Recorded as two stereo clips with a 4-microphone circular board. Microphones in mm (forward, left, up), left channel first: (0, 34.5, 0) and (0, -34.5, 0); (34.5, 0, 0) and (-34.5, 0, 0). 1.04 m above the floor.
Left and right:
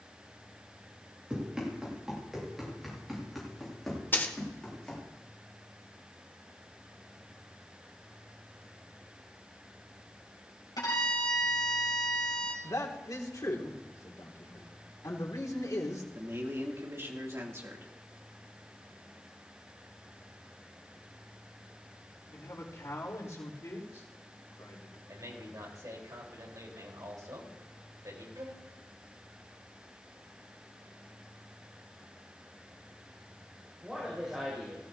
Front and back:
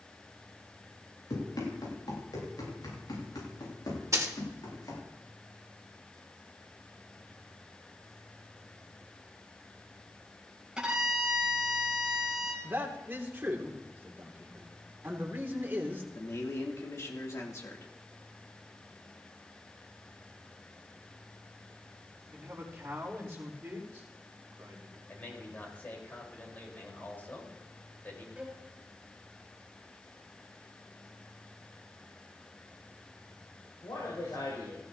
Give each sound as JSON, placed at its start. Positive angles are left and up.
{"t": 1.3, "sound": "running footsteps", "azimuth_deg": -15, "distance_m": 7.0}
{"t": 4.1, "sound": "a dropped coin", "azimuth_deg": 150, "distance_m": 1.2}
{"t": 10.8, "sound": "a violin", "azimuth_deg": 105, "distance_m": 3.0}
{"t": 12.6, "sound": "a man speaking", "azimuth_deg": 125, "distance_m": 2.5}
{"t": 16.1, "sound": "a man speaking", "azimuth_deg": -40, "distance_m": 2.5}
{"t": 22.3, "sound": "a man speaking", "azimuth_deg": 120, "distance_m": 3.5}
{"t": 25.1, "sound": "a man speaking", "azimuth_deg": -60, "distance_m": 4.0}
{"t": 28.4, "sound": "a violin", "azimuth_deg": -105, "distance_m": 4.5}
{"t": 33.8, "sound": "a man speaking", "azimuth_deg": -10, "distance_m": 5.0}